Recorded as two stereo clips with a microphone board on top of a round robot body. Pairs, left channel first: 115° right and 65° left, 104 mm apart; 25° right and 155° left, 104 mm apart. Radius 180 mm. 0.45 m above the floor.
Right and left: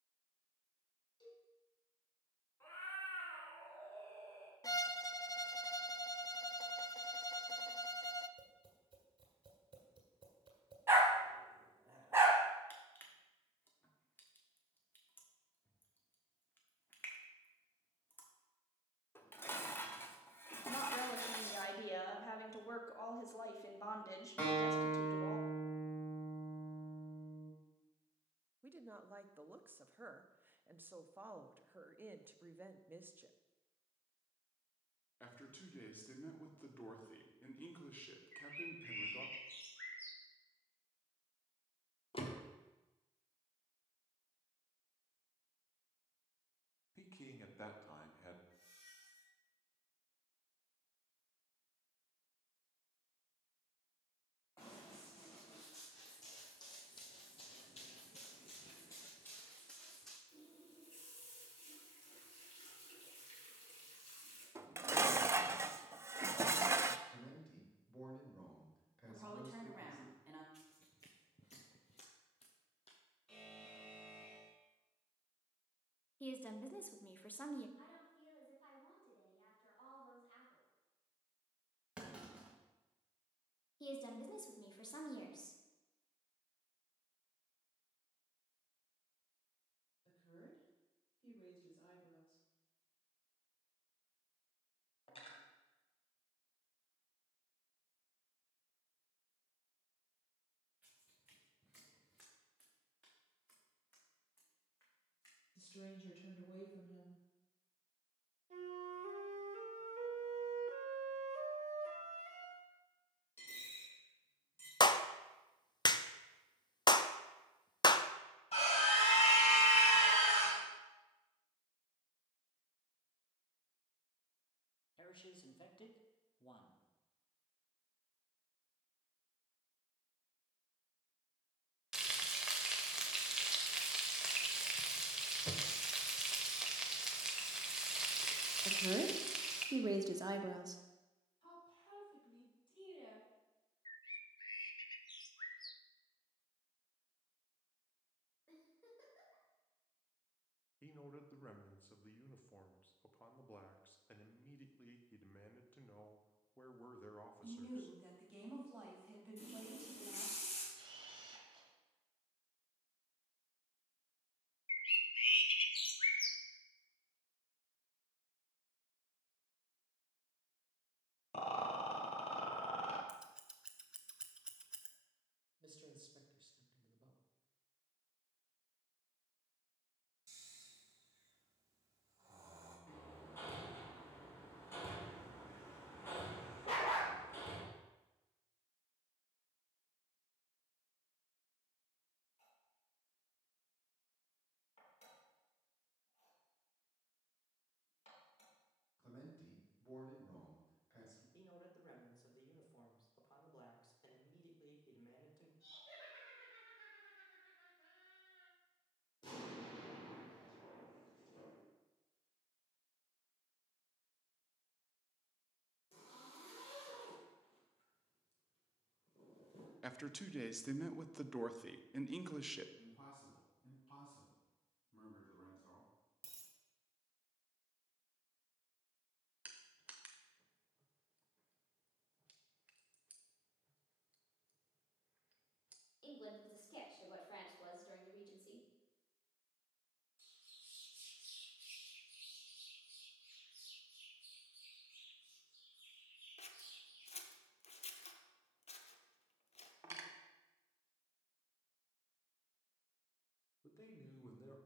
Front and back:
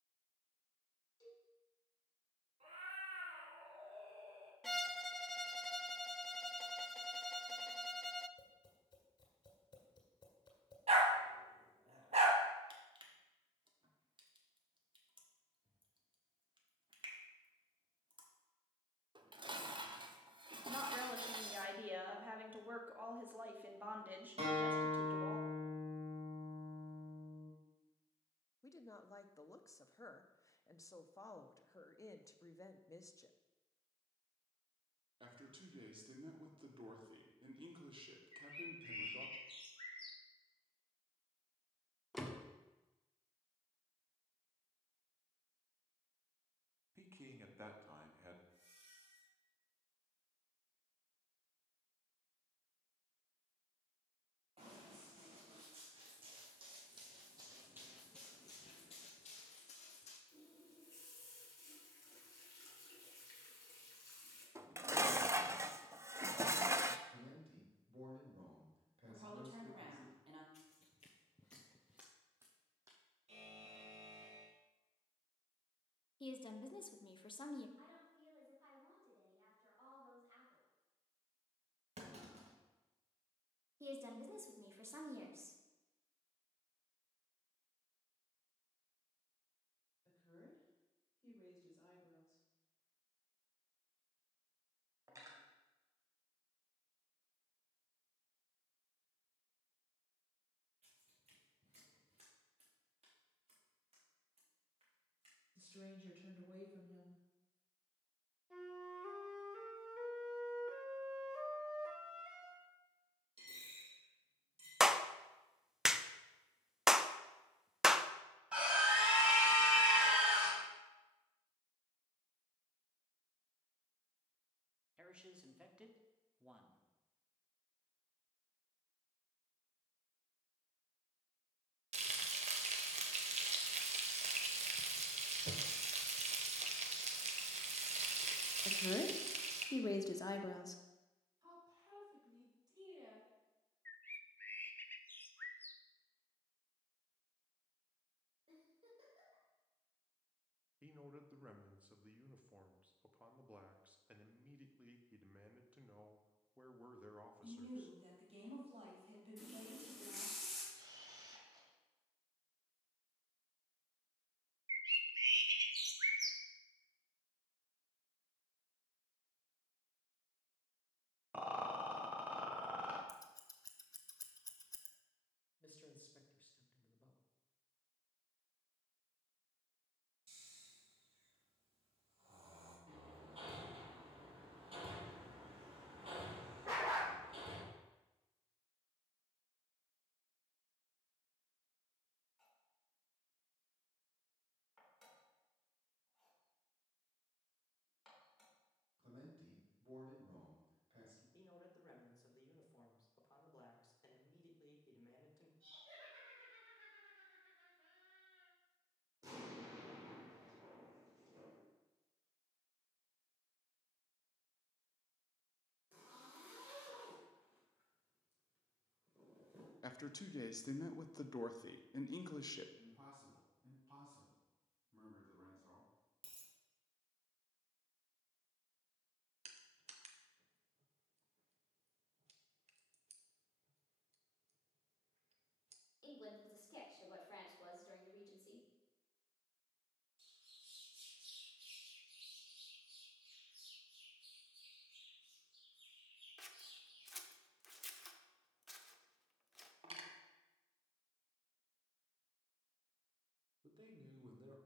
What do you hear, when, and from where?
1.2 s a cowbell: 75° right, 3 m
2.6 s a cat meowing: straight behind, 1.7 m
4.6 s a violin: 110° right, 0.6 m
8.4 s tapping: 25° left, 1.6 m
10.9 s a dog barking: 135° left, 1.2 m
12.7 s crushing: straight behind, 1.5 m
19.1 s dishes clattering: 175° right, 0.8 m
20.7 s a woman speaking: 140° right, 1.5 m
24.4 s a guitar: 175° left, 2.5 m
28.6 s a woman speaking: 10° left, 0.8 m
35.2 s a man speaking: 175° left, 1.5 m
38.3 s a bird: 50° right, 1.8 m
42.1 s a door slam: 110° right, 1.2 m
47.0 s a man speaking: 155° right, 1.3 m
48.5 s a squeak: 165° left, 3 m
54.6 s running footsteps: 175° right, 2.5 m; by 60.2 s 25° right, 1.3 m
60.3 s a running tap: 80° right, 2.5 m
64.5 s dishes clattering: 115° left, 0.6 m
67.1 s a man speaking: 165° left, 2.5 m
69.1 s a woman speaking: 140° left, 2.5 m
70.5 s footsteps: 20° right, 0.6 m; by 73.0 s 140° right, 1.1 m
73.3 s a buzzer: 165° left, 1.6 m
76.2 s a woman speaking: 40° right, 1.0 m
77.8 s a woman speaking: 140° right, 4.5 m
82.0 s a clunk: 150° left, 1.2 m
83.8 s a woman speaking: 145° right, 1.6 m
90.0 s a woman speaking: 80° right, 3 m
95.1 s cutlery clinking: 140° right, 1.4 m
100.8 s footsteps: 145° left, 4 m; by 105.8 s 165° right, 3.5 m
105.5 s a woman speaking: 130° right, 2.5 m
108.5 s a flute: 75° left, 0.6 m
113.4 s a dropped coin: straight behind, 3.5 m
114.8 s a clap: 120° right, 0.6 m
118.5 s a scream: 125° right, 4 m
125.0 s a man speaking: 125° right, 1.3 m
131.9 s frying: 155° left, 0.5 m
138.7 s a woman speaking: 25° left, 1.1 m
141.4 s a woman speaking: 150° right, 3.5 m
143.8 s a bird: 90° right, 0.6 m
148.5 s a giggle: 175° left, 3.5 m
150.8 s a man speaking: 150° right, 1.2 m
157.4 s a woman speaking: 150° left, 3.5 m
159.4 s a running tap: 110° right, 1.7 m
160.8 s a camera shutter: 110° left, 1.5 m
164.7 s a bird: 150° right, 0.7 m
171.3 s a rattle: 125° right, 1.3 m
173.1 s scissors: 10° right, 1.0 m
175.6 s a man speaking: 50° left, 1.6 m
180.3 s snoring: 125° left, 1.3 m
182.9 s hammering: straight behind, 1.8 m
186.6 s a dog barking: 140° right, 2.5 m
192.4 s cutlery clinking: 110° right, 3.5 m
199.0 s a man speaking: straight behind, 4 m
201.3 s a man speaking: 70° right, 2 m
205.6 s laughter: 155° right, 4 m
209.2 s an explosion: 150° right, 2.5 m
215.9 s a zipper: 130° right, 2.5 m
219.8 s a man speaking: 20° right, 0.8 m
222.8 s a man speaking: 140° right, 4 m
226.2 s a dropped coin: 130° left, 2 m
229.4 s crushing: 145° left, 0.6 m
236.0 s a woman speaking: 70° right, 2 m
240.2 s a bird: 135° left, 1.9 m
246.4 s scissors: 110° right, 0.7 m
249.8 s cutlery clinking: 130° left, 0.9 m
253.6 s a man speaking: 170° right, 1.8 m